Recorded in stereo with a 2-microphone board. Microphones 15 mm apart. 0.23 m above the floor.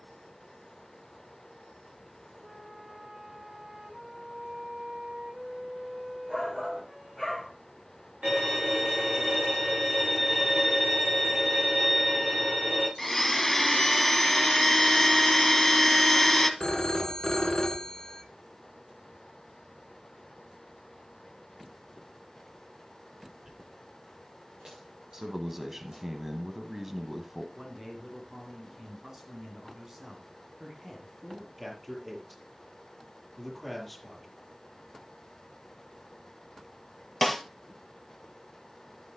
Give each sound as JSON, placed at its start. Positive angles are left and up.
{"t": 2.4, "sound": "a flute", "side_deg": -55, "distance_m": 6.5}
{"t": 6.3, "sound": "a shout", "side_deg": 20, "distance_m": 4.5}
{"t": 8.2, "sound": "a violin", "side_deg": -65, "distance_m": 7.0}
{"t": 13.0, "sound": "a blender", "side_deg": 15, "distance_m": 1.5}
{"t": 16.6, "sound": "a phone ringing", "side_deg": 55, "distance_m": 1.4}
{"t": 23.4, "sound": "a dropped coin", "side_deg": -50, "distance_m": 9.0}
{"t": 25.1, "sound": "a man speaking", "side_deg": -25, "distance_m": 1.4}
{"t": 27.6, "sound": "a man speaking", "side_deg": -25, "distance_m": 2.5}
{"t": 31.6, "sound": "a man speaking", "side_deg": 5, "distance_m": 7.0}
{"t": 37.2, "sound": "a snare drum", "side_deg": 10, "distance_m": 1.9}